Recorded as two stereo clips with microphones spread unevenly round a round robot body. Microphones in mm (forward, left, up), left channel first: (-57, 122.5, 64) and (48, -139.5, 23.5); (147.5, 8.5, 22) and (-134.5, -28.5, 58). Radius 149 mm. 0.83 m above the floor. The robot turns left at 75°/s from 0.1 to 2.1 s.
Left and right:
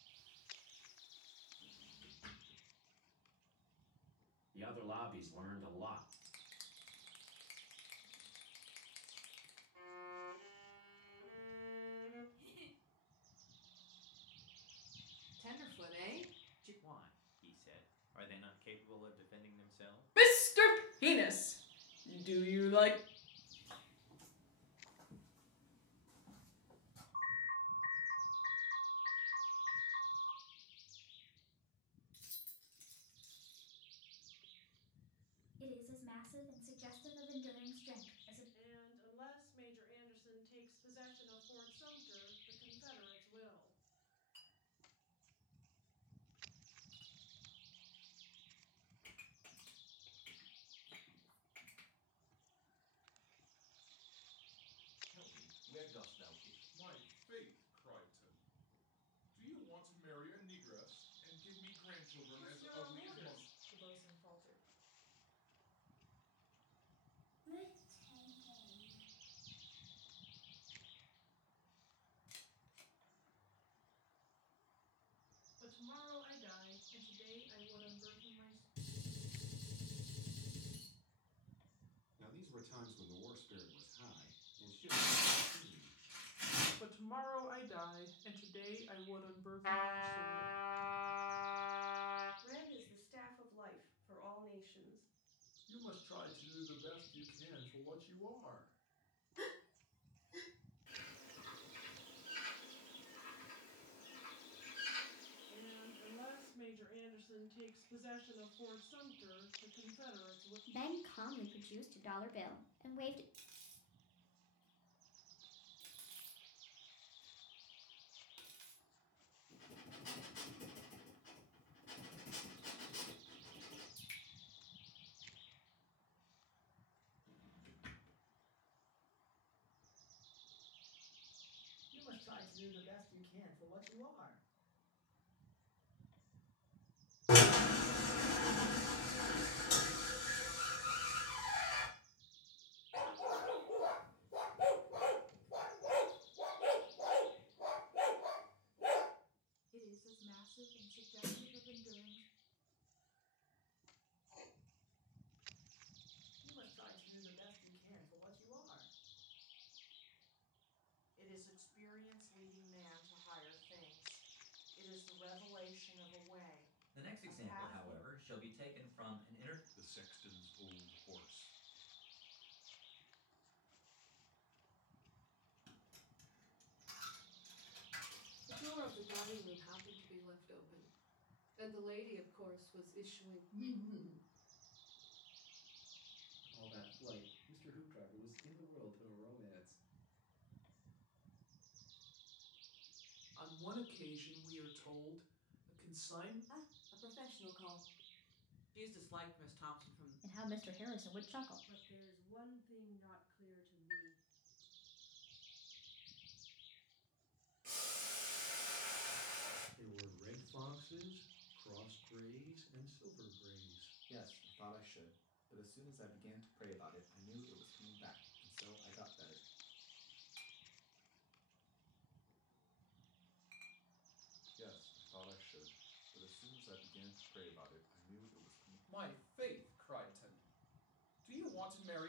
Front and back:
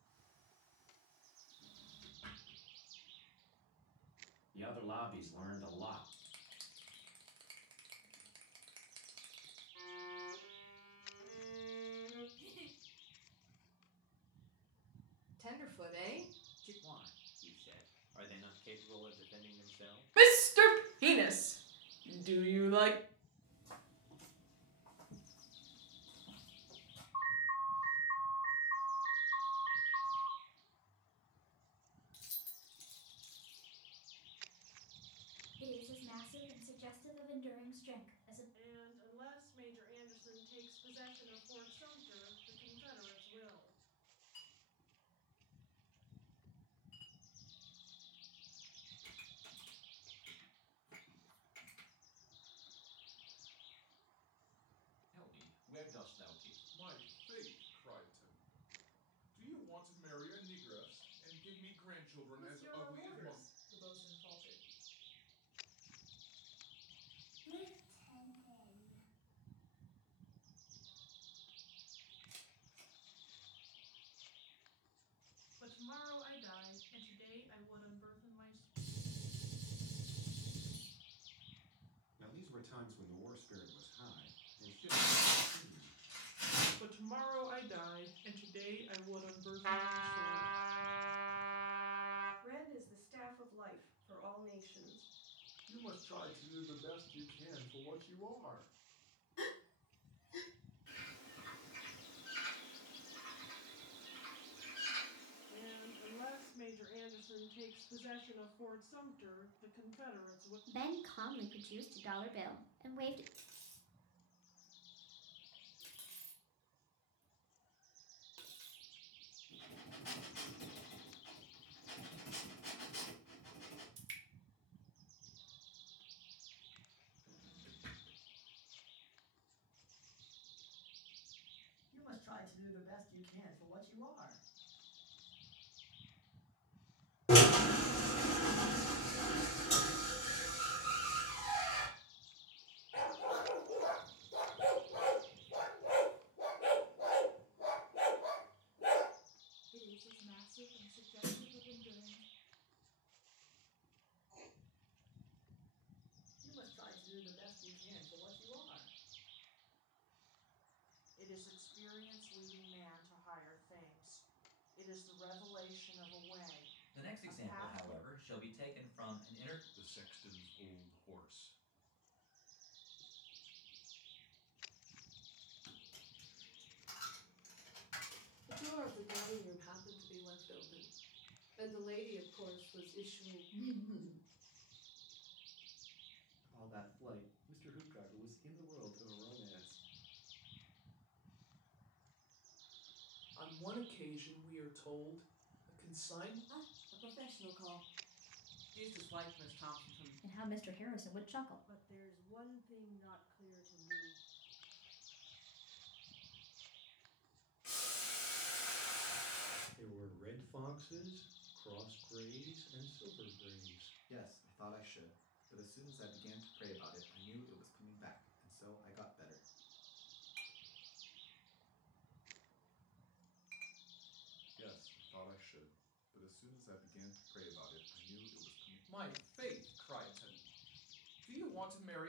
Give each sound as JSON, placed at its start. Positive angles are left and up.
{"t": 1.6, "sound": "a drawer", "azimuth_deg": 125, "distance_m": 1.1}
{"t": 4.5, "sound": "a man speaking", "azimuth_deg": -45, "distance_m": 1.3}
{"t": 6.1, "sound": "a finger snap", "azimuth_deg": 115, "distance_m": 0.5}
{"t": 9.8, "sound": "a violin", "azimuth_deg": -35, "distance_m": 0.8}
{"t": 12.3, "sound": "a giggle", "azimuth_deg": -105, "distance_m": 0.9}
{"t": 15.4, "sound": "a woman speaking", "azimuth_deg": -95, "distance_m": 0.6}
{"t": 16.8, "sound": "a man speaking", "azimuth_deg": 115, "distance_m": 0.5}
{"t": 20.2, "sound": "a shout", "azimuth_deg": 160, "distance_m": 0.5}
{"t": 23.4, "sound": "footsteps", "azimuth_deg": -75, "distance_m": 1.1}
{"t": 27.1, "sound": "an alarm", "azimuth_deg": 0, "distance_m": 1.3}
{"t": 32.1, "sound": "keys jangling", "azimuth_deg": 25, "distance_m": 0.7}
{"t": 35.6, "sound": "a woman speaking", "azimuth_deg": 20, "distance_m": 1.2}
{"t": 38.5, "sound": "a woman speaking", "azimuth_deg": 155, "distance_m": 0.8}
{"t": 44.3, "sound": "a clink", "azimuth_deg": 10, "distance_m": 1.5}
{"t": 49.0, "sound": "a pop", "azimuth_deg": 20, "distance_m": 1.4}
{"t": 55.1, "sound": "a man speaking", "azimuth_deg": 90, "distance_m": 1.3}
{"t": 56.7, "sound": "a man speaking", "azimuth_deg": 75, "distance_m": 0.9}
{"t": 62.4, "sound": "a woman speaking", "azimuth_deg": 160, "distance_m": 0.9}
{"t": 67.5, "sound": "a child speaking", "azimuth_deg": 0, "distance_m": 1.7}
{"t": 72.3, "sound": "a camera shutter", "azimuth_deg": 120, "distance_m": 0.7}
{"t": 75.6, "sound": "a woman speaking", "azimuth_deg": -5, "distance_m": 1.7}
{"t": 78.8, "sound": "a gunshot", "azimuth_deg": 110, "distance_m": 1.1}
{"t": 82.2, "sound": "a man speaking", "azimuth_deg": -10, "distance_m": 1.7}
{"t": 84.9, "sound": "tearing paper", "azimuth_deg": 10, "distance_m": 1.3}
{"t": 86.8, "sound": "a woman speaking", "azimuth_deg": -165, "distance_m": 0.6}
{"t": 89.6, "sound": "a trumpet", "azimuth_deg": 155, "distance_m": 0.7}
{"t": 92.4, "sound": "a woman speaking", "azimuth_deg": 155, "distance_m": 1.1}
{"t": 95.7, "sound": "a man speaking", "azimuth_deg": 75, "distance_m": 1.0}
{"t": 99.4, "sound": "a gasp", "azimuth_deg": 35, "distance_m": 0.6}
{"t": 100.9, "sound": "a bird", "azimuth_deg": 50, "distance_m": 1.5}
{"t": 105.5, "sound": "a woman speaking", "azimuth_deg": 40, "distance_m": 1.2}
{"t": 110.7, "sound": "a woman speaking", "azimuth_deg": 165, "distance_m": 0.5}
{"t": 113.3, "sound": "cutlery clinking", "azimuth_deg": -90, "distance_m": 0.7}
{"t": 119.5, "sound": "breathing", "azimuth_deg": 65, "distance_m": 1.5}
{"t": 124.0, "sound": "dripping", "azimuth_deg": 170, "distance_m": 0.8}
{"t": 127.3, "sound": "a drawer", "azimuth_deg": 125, "distance_m": 0.9}
{"t": 131.9, "sound": "a man speaking", "azimuth_deg": 40, "distance_m": 1.4}
{"t": 137.3, "sound": "a drill", "azimuth_deg": 70, "distance_m": 1.0}
{"t": 142.9, "sound": "a dog barking", "azimuth_deg": 65, "distance_m": 0.6}
{"t": 149.7, "sound": "a woman speaking", "azimuth_deg": 35, "distance_m": 1.1}
{"t": 151.2, "sound": "a snare drum", "azimuth_deg": 25, "distance_m": 1.6}
{"t": 154.3, "sound": "writing", "azimuth_deg": 120, "distance_m": 0.5}
{"t": 156.4, "sound": "a man speaking", "azimuth_deg": 85, "distance_m": 1.0}
{"t": 161.2, "sound": "a woman speaking", "azimuth_deg": 60, "distance_m": 0.9}
{"t": 166.9, "sound": "a man speaking", "azimuth_deg": -35, "distance_m": 1.3}
{"t": 169.7, "sound": "a man speaking", "azimuth_deg": 55, "distance_m": 0.7}
{"t": 175.7, "sound": "a dropped coin", "azimuth_deg": -5, "distance_m": 1.7}
{"t": 178.5, "sound": "a woman speaking", "azimuth_deg": -70, "distance_m": 1.1}
{"t": 183.5, "sound": "laughter", "azimuth_deg": 0, "distance_m": 1.7}
{"t": 186.4, "sound": "a man speaking", "azimuth_deg": 95, "distance_m": 0.9}
{"t": 193.4, "sound": "a woman speaking", "azimuth_deg": -70, "distance_m": 1.0}
{"t": 196.5, "sound": "a woman speaking", "azimuth_deg": -115, "distance_m": 0.9}
{"t": 198.8, "sound": "a woman speaking", "azimuth_deg": 145, "distance_m": 0.9}
{"t": 200.2, "sound": "a woman speaking", "azimuth_deg": 5, "distance_m": 0.5}
{"t": 201.7, "sound": "a woman speaking", "azimuth_deg": 55, "distance_m": 1.9}
{"t": 203.9, "sound": "a chime", "azimuth_deg": 95, "distance_m": 0.7}
{"t": 207.6, "sound": "boiling", "azimuth_deg": -10, "distance_m": 1.1}
{"t": 209.8, "sound": "a man speaking", "azimuth_deg": -75, "distance_m": 1.0}
{"t": 214.1, "sound": "a man speaking", "azimuth_deg": 35, "distance_m": 0.9}
{"t": 220.4, "sound": "a clink", "azimuth_deg": -110, "distance_m": 0.5}
{"t": 224.6, "sound": "a man speaking", "azimuth_deg": 25, "distance_m": 0.7}
{"t": 228.9, "sound": "a man speaking", "azimuth_deg": 70, "distance_m": 0.9}